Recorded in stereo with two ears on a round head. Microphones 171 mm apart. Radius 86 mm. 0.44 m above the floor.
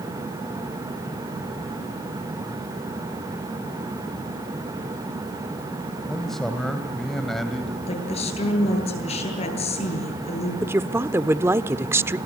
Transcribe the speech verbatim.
One summer, me and Andy... Like the stern lights of a ship at sea. But your father would like it extreme.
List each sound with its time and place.
6.1 s a man speaking: centre (ahead or behind), 2 m
7.9 s a woman speaking: 35° left (ahead or behind), 9.5 m
10.6 s a woman speaking: 15° right (ahead or behind), 0.9 m